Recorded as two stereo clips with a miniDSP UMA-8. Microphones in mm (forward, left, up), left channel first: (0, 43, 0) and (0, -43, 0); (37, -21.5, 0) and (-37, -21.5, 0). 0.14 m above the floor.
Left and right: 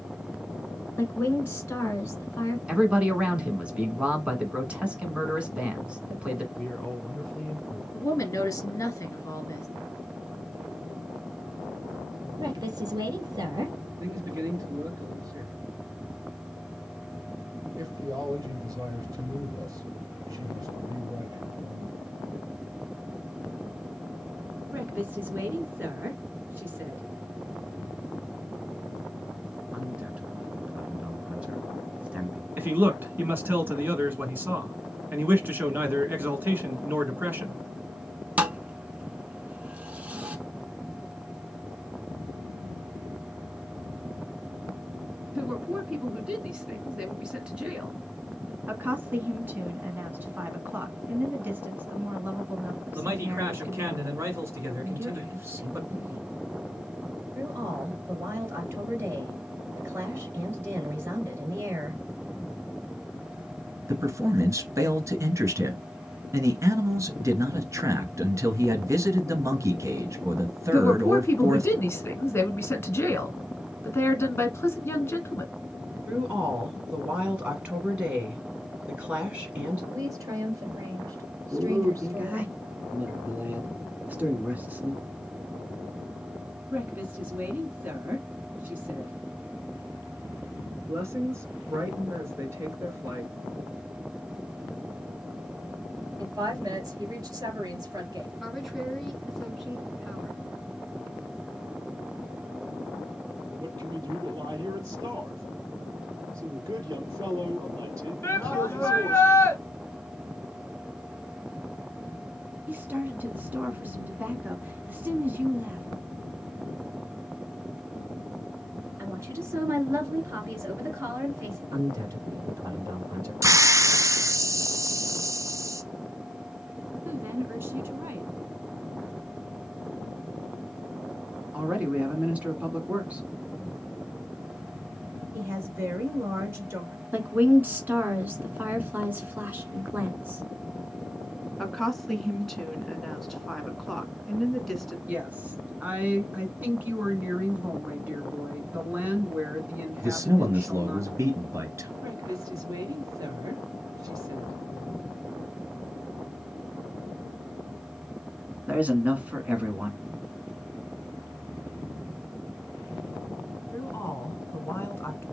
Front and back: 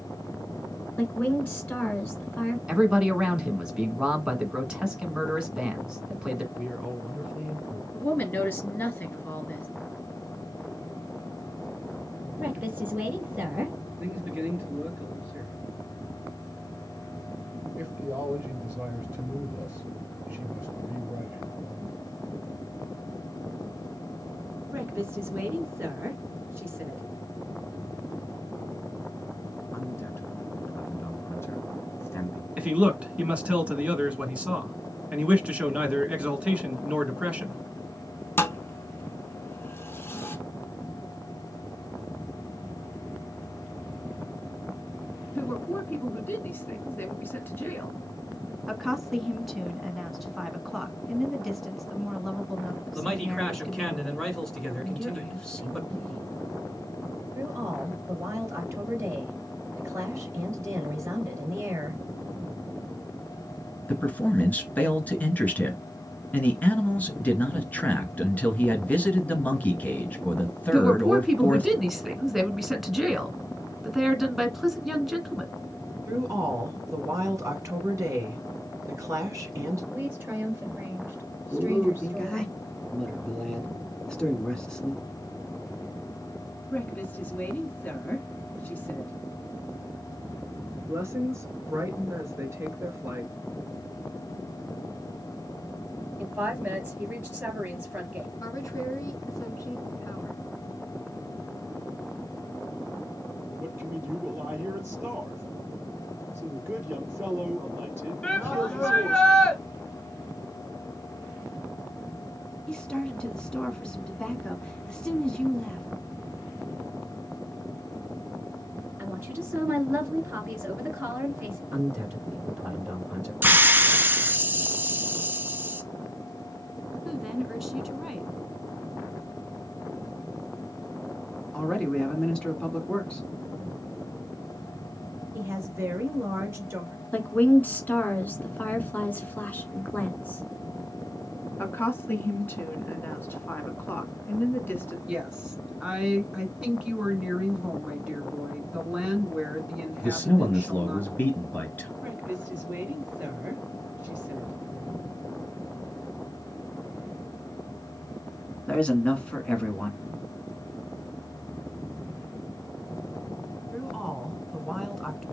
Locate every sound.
1.0 s a woman speaking: 50° left, 1.3 m
2.7 s a man speaking: 125° right, 1.4 m
6.5 s a man speaking: 145° left, 1.5 m
7.9 s a woman speaking: 55° left, 1.8 m
12.4 s a woman speaking: 120° right, 2.5 m
14.0 s a man speaking: 115° right, 2.5 m
17.8 s a man speaking: 120° right, 2.5 m
24.7 s a woman speaking: 140° right, 1.6 m
29.7 s a man speaking: 25° right, 2.0 m
32.6 s a man speaking: 125° right, 1.2 m
38.4 s a thud: 30° right, 0.8 m
45.4 s a woman speaking: 25° right, 1.5 m
48.7 s a woman speaking: 95° right, 1.1 m
52.9 s a man speaking: 80° right, 1.8 m
54.8 s a man speaking: 70° right, 1.7 m
57.4 s a woman speaking: 140° right, 2.5 m
63.9 s a man speaking: 60° right, 1.5 m
70.7 s a woman speaking: 95° left, 1.3 m
76.1 s a woman speaking: 155° right, 2.5 m
79.9 s a woman speaking: 125° right, 2.5 m
81.5 s a man speaking: 70° right, 1.5 m
86.7 s a woman speaking: 45° right, 1.3 m
90.9 s a woman speaking: 135° right, 2.0 m
96.2 s a woman speaking: 120° right, 2.5 m
98.4 s a woman speaking: straight ahead, 2.5 m
103.6 s a man speaking: 130° right, 2 m
108.2 s a shout: 65° left, 1.4 m
112.7 s a woman speaking: 65° right, 1.3 m
119.0 s a woman speaking: 135° right, 2.5 m
121.7 s a man speaking: 135° right, 2.5 m
123.4 s a hiss: 125° right, 0.5 m
127.0 s a woman speaking: 100° right, 1.2 m
131.5 s a man speaking: 60° right, 1.4 m
135.3 s a woman speaking: 140° right, 2 m
137.1 s a woman speaking: 45° right, 1.4 m
141.6 s a woman speaking: 5° left, 1.4 m
145.1 s a woman speaking: 120° right, 1.6 m
150.0 s a man speaking: 55° right, 1.5 m
152.0 s a woman speaking: 120° right, 2.5 m
158.7 s a man speaking: 50° right, 1.2 m
163.7 s a woman speaking: 85° left, 1.1 m